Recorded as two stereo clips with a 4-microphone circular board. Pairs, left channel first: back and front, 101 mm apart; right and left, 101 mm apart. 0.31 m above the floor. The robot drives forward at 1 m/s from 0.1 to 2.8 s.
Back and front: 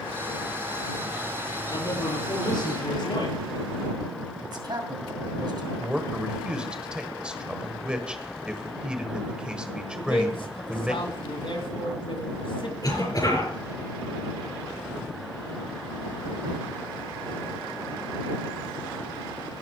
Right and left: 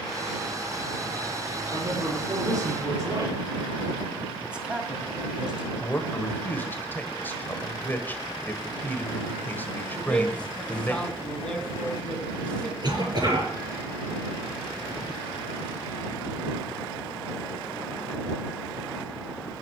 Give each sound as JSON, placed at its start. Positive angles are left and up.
{"t": 1.7, "sound": "a man speaking", "azimuth_deg": 140, "distance_m": 7.0}
{"t": 4.4, "sound": "a man speaking", "azimuth_deg": 15, "distance_m": 2.5}
{"t": 5.8, "sound": "a man speaking", "azimuth_deg": -65, "distance_m": 1.4}
{"t": 9.9, "sound": "a man speaking", "azimuth_deg": -170, "distance_m": 2.5}
{"t": 12.8, "sound": "a cough", "azimuth_deg": 130, "distance_m": 6.0}